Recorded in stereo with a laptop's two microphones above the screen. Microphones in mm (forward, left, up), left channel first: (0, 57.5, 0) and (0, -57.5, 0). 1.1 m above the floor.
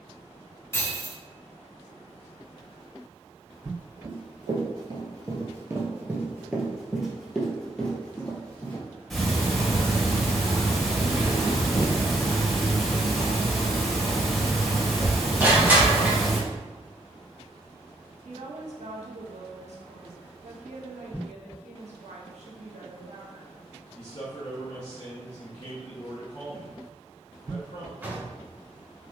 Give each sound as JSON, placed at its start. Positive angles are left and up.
{"t": 0.7, "sound": "breaking glass", "side_deg": 20, "distance_m": 0.7}
{"t": 4.0, "sound": "running footsteps", "side_deg": -45, "distance_m": 1.4}
{"t": 9.1, "sound": "ticking", "side_deg": 5, "distance_m": 1.4}
{"t": 15.4, "sound": "crushing", "side_deg": -15, "distance_m": 1.4}
{"t": 18.2, "sound": "a woman speaking", "side_deg": -75, "distance_m": 1.1}
{"t": 23.9, "sound": "a man speaking", "side_deg": 40, "distance_m": 0.9}
{"t": 28.0, "sound": "a drawer", "side_deg": -15, "distance_m": 1.1}